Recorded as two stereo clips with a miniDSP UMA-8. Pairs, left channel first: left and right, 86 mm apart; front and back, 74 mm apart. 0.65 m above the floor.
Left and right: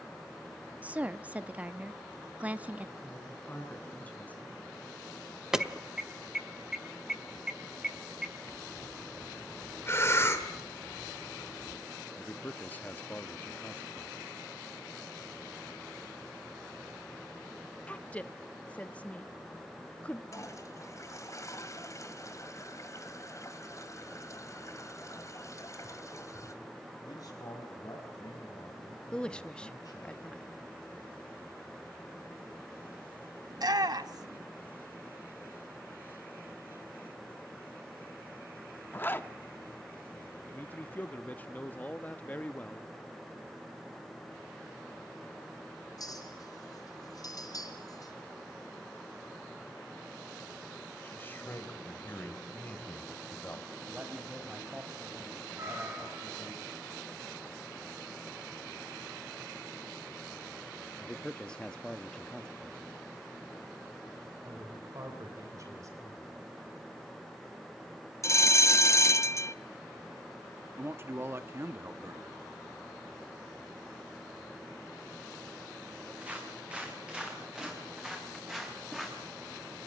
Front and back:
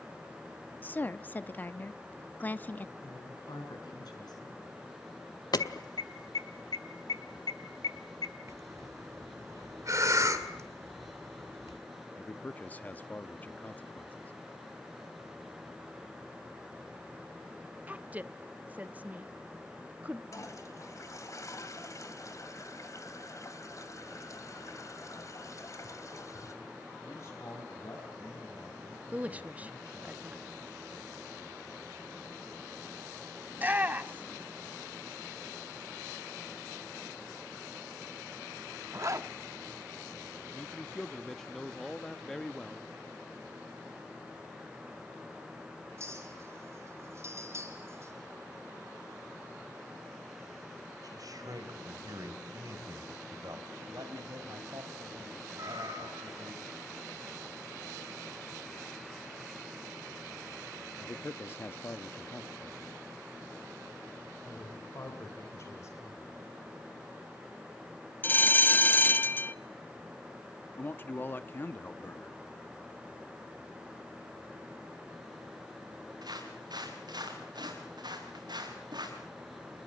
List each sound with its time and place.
0.8 s a woman speaking: 35° right, 0.6 m
3.0 s a woman speaking: 20° left, 7.5 m
5.5 s an alarm: 10° right, 1.1 m
8.5 s breathing: 145° left, 2.5 m
12.2 s a man speaking: 45° left, 0.6 m
17.9 s a woman speaking: 140° left, 0.7 m
20.3 s a toilet flushing: 40° left, 2 m
27.0 s a man speaking: 45° left, 4 m
29.1 s a woman speaking: 145° left, 0.8 m
33.5 s a shout: 115° right, 1.3 m
38.9 s a zipper: 150° left, 0.9 m
40.5 s a man speaking: 75° left, 0.6 m
46.0 s a clink: 130° left, 4.5 m
51.0 s a man speaking: 155° left, 3.5 m
53.8 s a man speaking: 160° right, 3 m
55.5 s a cat meowing: 145° right, 6.5 m
61.0 s a man speaking: 20° left, 0.6 m
64.5 s a woman speaking: 45° right, 3 m
68.2 s a bell: 55° left, 0.5 m
70.8 s a man speaking: 45° right, 0.8 m
76.2 s footsteps: 165° right, 6 m; by 79.2 s 175° right, 7.5 m